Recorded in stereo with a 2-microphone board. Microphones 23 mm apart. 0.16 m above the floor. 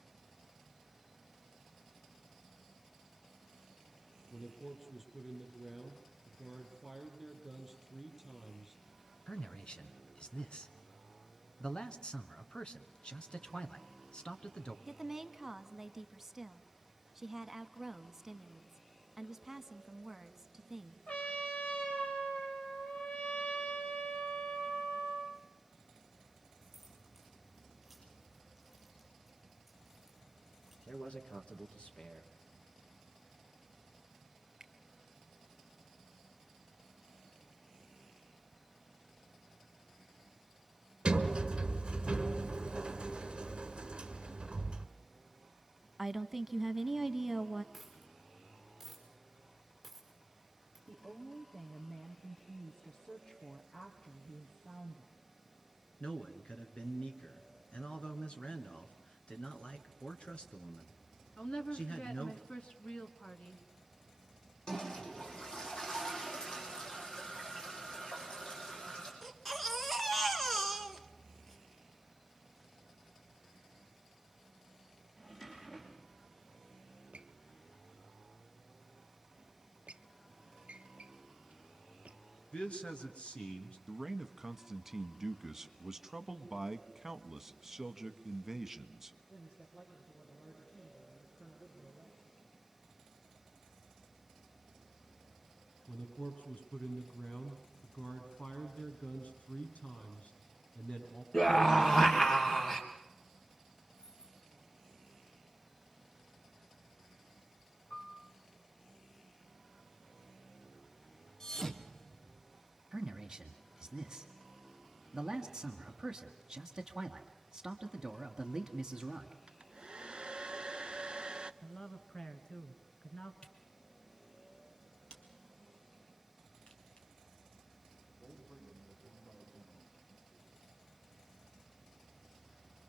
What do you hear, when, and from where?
4.3 s a man speaking: 15° right (ahead or behind), 5.5 m
9.3 s a man speaking: 40° left (ahead or behind), 1.3 m
14.9 s a woman speaking: 15° right (ahead or behind), 1.3 m
21.1 s a trumpet: 75° left (ahead or behind), 4 m
26.6 s keys jangling: 10° right (ahead or behind), 9.5 m
30.9 s a man speaking: 50° left (ahead or behind), 3 m
34.6 s a finger snap: 20° right (ahead or behind), 1.9 m
41.0 s a sliding door: 50° right (ahead or behind), 1.4 m
46.0 s a woman speaking: 15° right (ahead or behind), 1.0 m
47.7 s a dropped coin: centre (ahead or behind), 5.5 m
50.9 s a woman speaking: 50° left (ahead or behind), 2.5 m
56.0 s a man speaking: 50° left (ahead or behind), 2.5 m
61.4 s a woman speaking: 45° left (ahead or behind), 2.0 m
64.7 s a toilet flushing: 30° left (ahead or behind), 6 m
69.2 s a baby crying: 10° left (ahead or behind), 1.8 m
75.2 s a drawer: 10° left (ahead or behind), 8 m
77.1 s a squeak: 60° right (ahead or behind), 0.9 m
82.5 s a man speaking: 50° left (ahead or behind), 2.5 m
83.9 s a man speaking: 20° right (ahead or behind), 1.1 m
89.3 s a man speaking: 30° left (ahead or behind), 6 m
95.9 s a man speaking: 65° left (ahead or behind), 6 m
101.3 s a scream: 35° left (ahead or behind), 3 m
104.0 s keys jangling: 50° left (ahead or behind), 6 m
107.9 s a piano: 50° left (ahead or behind), 3 m
111.4 s a thud: 25° left (ahead or behind), 1.4 m
112.9 s a man speaking: 20° right (ahead or behind), 1.6 m
119.5 s a hair dryer: 50° right (ahead or behind), 0.6 m
121.6 s a man speaking: 45° left (ahead or behind), 1.5 m
123.4 s a camera shutter: 40° left (ahead or behind), 3 m
128.2 s a man speaking: 40° left (ahead or behind), 8 m